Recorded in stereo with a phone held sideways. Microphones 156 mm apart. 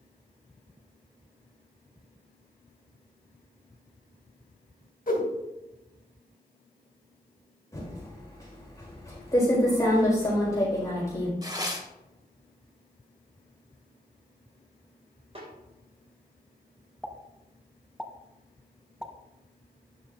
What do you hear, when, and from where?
5.1 s a whoosh: 60° left (ahead or behind), 2 m
7.7 s typing on a keyboard: 20° left (ahead or behind), 4.5 m
11.4 s tearing paper: 25° right (ahead or behind), 1.6 m
15.3 s a snare drum: 40° right (ahead or behind), 4.5 m
17.0 s a pop: 5° right (ahead or behind), 1.1 m